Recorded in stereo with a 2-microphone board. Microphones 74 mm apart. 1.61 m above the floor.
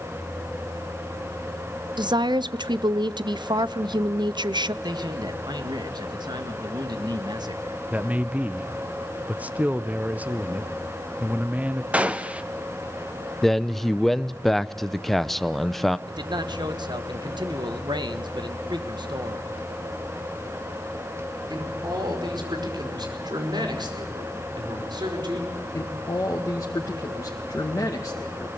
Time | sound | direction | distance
2.0 | a woman speaking | 85° right | 0.7 m
4.8 | a man speaking | 75° right (ahead or behind) | 1.7 m
7.9 | a man speaking | 20° right (ahead or behind) | 0.6 m
11.9 | a gunshot | 20° right (ahead or behind) | 1.0 m
13.4 | a man speaking | 5° left (ahead or behind) | 0.5 m
16.1 | a man speaking | 80° right | 1.5 m
21.5 | a man speaking | 75° right (ahead or behind) | 5 m
25.7 | a man speaking | 45° left (ahead or behind) | 1.9 m